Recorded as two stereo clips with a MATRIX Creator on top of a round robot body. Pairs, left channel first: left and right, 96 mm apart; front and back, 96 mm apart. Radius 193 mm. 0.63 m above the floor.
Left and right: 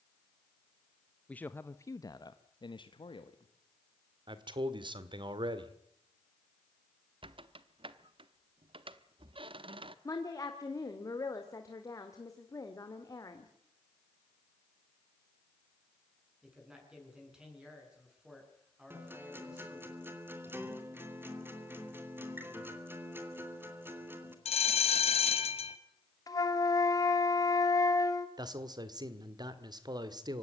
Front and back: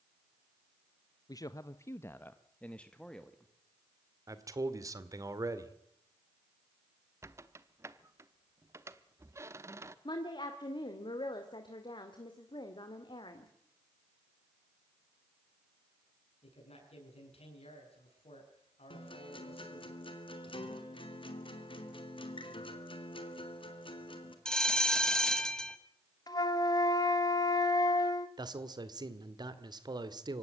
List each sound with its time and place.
1.3 s a man speaking: 20° left, 1.2 m; by 3.5 s 85° left, 1.9 m
4.3 s a man speaking: 125° right, 2 m
7.2 s a squeak: 120° right, 1.1 m
10.1 s a woman speaking: 35° left, 2.5 m
16.4 s a man speaking: 5° right, 8.5 m
18.9 s a guitar: 25° right, 3.5 m
24.4 s a bell: 85° left, 1.7 m
26.3 s a flute: 45° left, 2.5 m
28.4 s a man speaking: 135° right, 2 m